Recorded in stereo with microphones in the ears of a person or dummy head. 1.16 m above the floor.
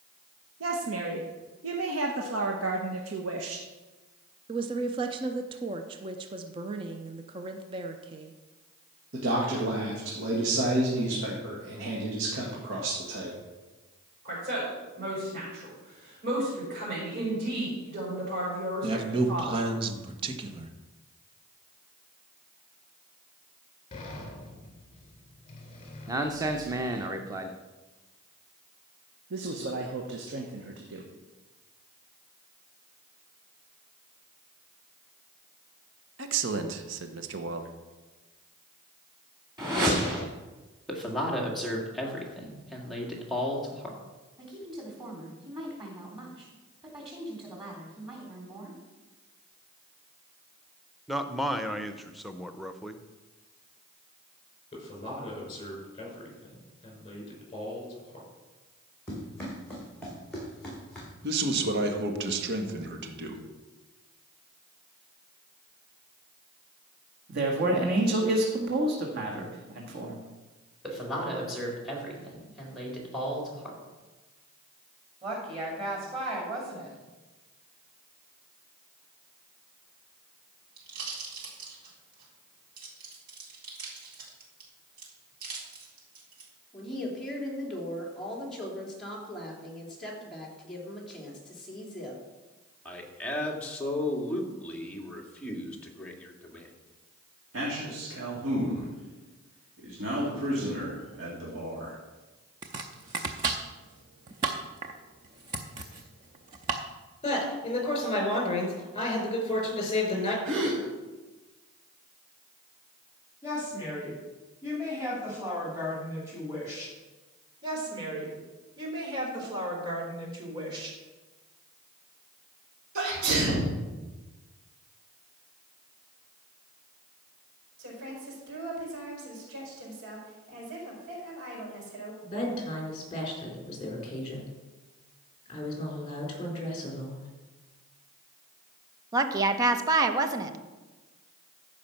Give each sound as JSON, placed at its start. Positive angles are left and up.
{"t": 0.6, "sound": "a woman speaking", "side_deg": -75, "distance_m": 1.2}
{"t": 4.5, "sound": "a woman speaking", "side_deg": -25, "distance_m": 0.6}
{"t": 9.1, "sound": "a man speaking", "side_deg": -70, "distance_m": 2.0}
{"t": 14.2, "sound": "a woman speaking", "side_deg": -50, "distance_m": 5.5}
{"t": 18.8, "sound": "a man speaking", "side_deg": -35, "distance_m": 1.4}
{"t": 23.9, "sound": "a sliding door", "side_deg": 35, "distance_m": 3.0}
{"t": 26.1, "sound": "a man speaking", "side_deg": -15, "distance_m": 0.7}
{"t": 29.3, "sound": "a man speaking", "side_deg": -60, "distance_m": 1.1}
{"t": 36.2, "sound": "a man speaking", "side_deg": -65, "distance_m": 1.2}
{"t": 39.6, "sound": "a whoosh", "side_deg": -20, "distance_m": 3.0}
{"t": 40.9, "sound": "a man speaking", "side_deg": -5, "distance_m": 2.0}
{"t": 44.4, "sound": "a woman speaking", "side_deg": -25, "distance_m": 3.5}
{"t": 51.1, "sound": "a man speaking", "side_deg": 0, "distance_m": 0.7}
{"t": 54.7, "sound": "a man speaking", "side_deg": 25, "distance_m": 5.5}
{"t": 59.1, "sound": "running footsteps", "side_deg": 10, "distance_m": 4.5}
{"t": 61.2, "sound": "a man speaking", "side_deg": -70, "distance_m": 1.8}
{"t": 67.3, "sound": "a man speaking", "side_deg": -60, "distance_m": 1.8}
{"t": 70.8, "sound": "a man speaking", "side_deg": -5, "distance_m": 4.0}
{"t": 75.2, "sound": "a woman speaking", "side_deg": -30, "distance_m": 3.5}
{"t": 80.8, "sound": "a pop", "side_deg": -60, "distance_m": 4.0}
{"t": 86.7, "sound": "a woman speaking", "side_deg": 0, "distance_m": 3.5}
{"t": 92.8, "sound": "a man speaking", "side_deg": 5, "distance_m": 2.0}
{"t": 97.5, "sound": "a man speaking", "side_deg": -75, "distance_m": 3.0}
{"t": 102.6, "sound": "chopping", "side_deg": -25, "distance_m": 0.6}
{"t": 107.2, "sound": "a man speaking", "side_deg": 30, "distance_m": 4.5}
{"t": 110.5, "sound": "a gasp", "side_deg": -40, "distance_m": 4.5}
{"t": 113.4, "sound": "a woman speaking", "side_deg": -15, "distance_m": 6.0}
{"t": 117.6, "sound": "a woman speaking", "side_deg": -30, "distance_m": 3.5}
{"t": 123.0, "sound": "a sneeze", "side_deg": -70, "distance_m": 4.0}
{"t": 127.8, "sound": "a woman speaking", "side_deg": -85, "distance_m": 4.5}
{"t": 132.2, "sound": "a woman speaking", "side_deg": 25, "distance_m": 4.5}
{"t": 139.1, "sound": "a woman speaking", "side_deg": -25, "distance_m": 0.9}